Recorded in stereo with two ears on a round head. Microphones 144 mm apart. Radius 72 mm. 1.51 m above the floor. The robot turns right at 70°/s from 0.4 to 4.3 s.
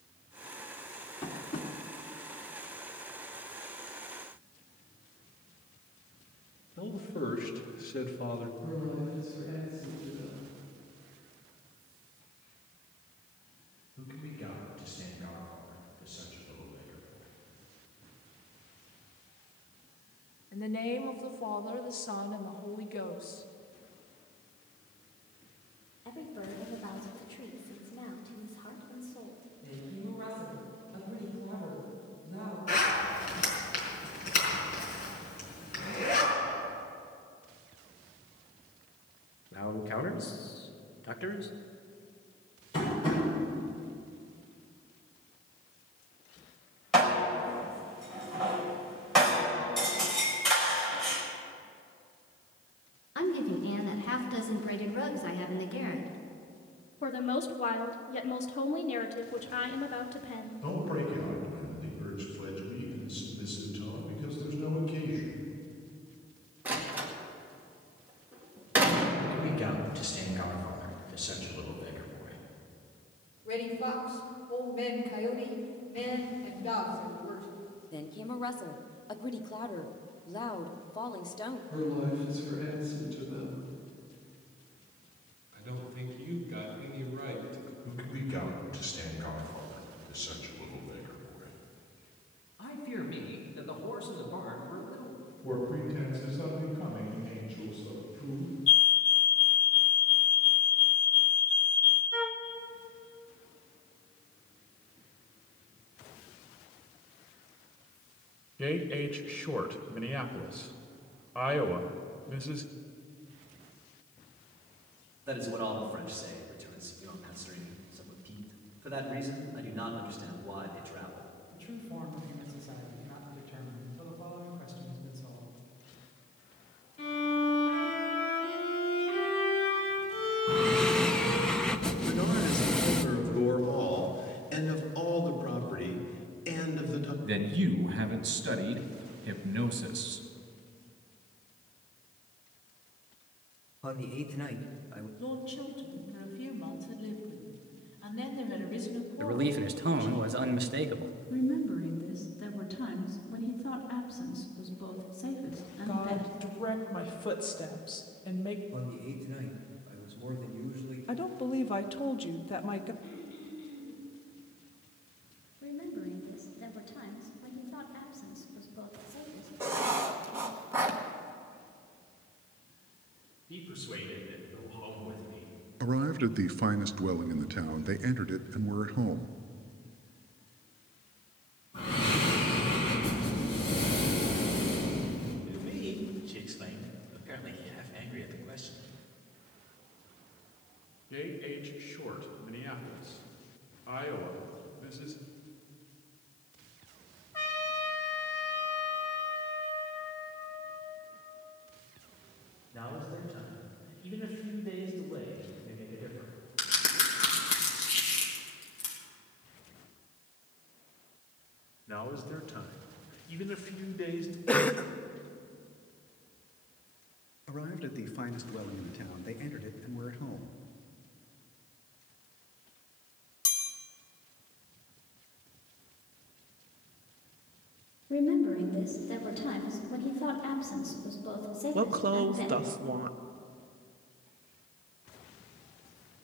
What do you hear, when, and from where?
1.2 s tapping: 15° left (ahead or behind), 2 m; by 1.7 s 50° left (ahead or behind), 2 m
6.8 s a man speaking: 55° left (ahead or behind), 1.6 m
8.6 s a woman speaking: 60° left (ahead or behind), 7.5 m
14.0 s a man speaking: 50° left (ahead or behind), 4.5 m
20.5 s a woman speaking: 60° left (ahead or behind), 1.2 m
26.1 s a woman speaking: 30° left (ahead or behind), 3 m
29.6 s a woman speaking: 40° left (ahead or behind), 6.5 m
32.7 s a zipper: 50° left (ahead or behind), 4.5 m
39.5 s a man speaking: 75° left (ahead or behind), 1.4 m
42.7 s tapping: 35° left (ahead or behind), 7.5 m
46.9 s dishes clattering: centre (ahead or behind), 4.5 m
53.1 s a woman speaking: 80° left, 2 m
57.0 s a woman speaking: 45° left (ahead or behind), 0.8 m
60.6 s a man speaking: 35° left (ahead or behind), 6 m
66.7 s a door slam: 10° right (ahead or behind), 2 m
69.2 s a man speaking: 50° left (ahead or behind), 4.5 m
73.5 s a woman speaking: 45° left (ahead or behind), 4 m
77.9 s a woman speaking: 25° left (ahead or behind), 1.0 m
81.7 s a woman speaking: 40° left (ahead or behind), 7.5 m
85.5 s a man speaking: 60° right (ahead or behind), 3 m
87.8 s a man speaking: 25° left (ahead or behind), 5 m
92.6 s a man speaking: 80° left, 2 m
95.4 s a man speaking: 40° left (ahead or behind), 7 m
98.7 s a fire alarm: 45° left (ahead or behind), 3 m
102.1 s a flute: centre (ahead or behind), 0.5 m
108.6 s a woman speaking: 5° left (ahead or behind), 1.1 m
115.3 s a man speaking: 15° right (ahead or behind), 3.5 m
121.5 s a man speaking: 25° left (ahead or behind), 5.5 m
127.0 s a violin: 45° left (ahead or behind), 5 m
130.5 s breathing: 5° left (ahead or behind), 0.6 m
132.1 s a man speaking: 50° left (ahead or behind), 2.5 m
137.2 s a man speaking: 80° right, 1.4 m
143.8 s a man speaking: 10° left (ahead or behind), 1.4 m
145.2 s a woman speaking: 85° left, 3 m
149.2 s a man speaking: 70° right (ahead or behind), 0.9 m
151.3 s a woman speaking: 75° left (ahead or behind), 3 m
155.9 s a woman speaking: 30° left (ahead or behind), 1.2 m
158.7 s a man speaking: 40° right (ahead or behind), 2.5 m
161.1 s a woman speaking: 35° left (ahead or behind), 0.9 m
163.0 s throat clearing: 70° left (ahead or behind), 5 m
165.6 s a woman speaking: 75° left (ahead or behind), 2.5 m
169.6 s writing: 15° right (ahead or behind), 1.2 m
173.5 s a man speaking: 30° left (ahead or behind), 4 m
175.8 s a man speaking: 65° right (ahead or behind), 0.5 m
181.7 s breathing: 35° left (ahead or behind), 3.5 m
185.4 s a man speaking: 5° right (ahead or behind), 3 m
191.1 s a woman speaking: 75° left (ahead or behind), 2 m
197.3 s a trumpet: 20° left (ahead or behind), 3.5 m
202.7 s a man speaking: 15° left (ahead or behind), 2.5 m
206.6 s a crack: 45° left (ahead or behind), 2.5 m
211.9 s a man speaking: 70° left (ahead or behind), 1.7 m
214.5 s a cough: 10° left (ahead or behind), 0.6 m
217.5 s a man speaking: 50° left (ahead or behind), 1.1 m
223.4 s a chime: 20° left (ahead or behind), 1.2 m
228.1 s a woman speaking: 45° left (ahead or behind), 2.5 m
231.7 s a woman speaking: 55° right (ahead or behind), 0.7 m